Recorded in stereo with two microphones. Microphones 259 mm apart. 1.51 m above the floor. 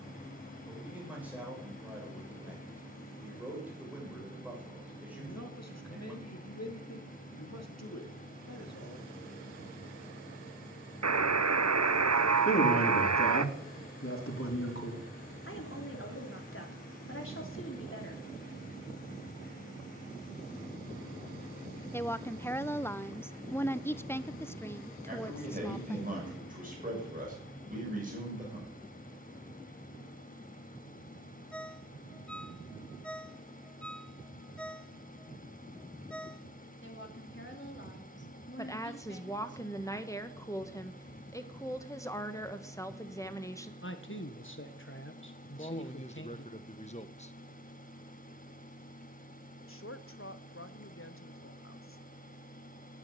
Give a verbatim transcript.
Overtaking myself and right over the bank, we rode to the windward of the buffaloes, as An usual. officer's come in. He didn't think you must do it. That is all. Never mind about that. laughed the bunny uncle. I am only a little knocked up, but I shall soon be better. They walked in parallel lines, one on each bank of the stream, towards the small plain. After we had eaten lunch, which was spread for us, we resumed the hunt. They walked in parallel lines. But as his walk in the night air cooled him, it cooled his ardor of self-examination. I too will set traps. Following is the record of the results. A short trot brought him again to the clubhouse.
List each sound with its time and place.
0.7 s a man speaking: 5° right (ahead or behind), 6.5 m
5.1 s a man speaking: 70° left (ahead or behind), 2.5 m
11.0 s a buzzer: 75° right (ahead or behind), 0.7 m
12.4 s a man speaking: 50° left (ahead or behind), 3.5 m
15.4 s a woman speaking: 50° left (ahead or behind), 3 m
21.9 s a woman speaking: 10° left (ahead or behind), 0.6 m
25.1 s a man speaking: 30° right (ahead or behind), 7 m
31.5 s a ringtone: 5° left (ahead or behind), 0.6 m
36.8 s a woman speaking: 45° left (ahead or behind), 3 m
38.6 s a woman speaking: 10° left (ahead or behind), 1.3 m
43.8 s a man speaking: 50° left (ahead or behind), 1.3 m
45.4 s a man speaking: 25° left (ahead or behind), 0.9 m
49.7 s a woman speaking: 50° left (ahead or behind), 0.8 m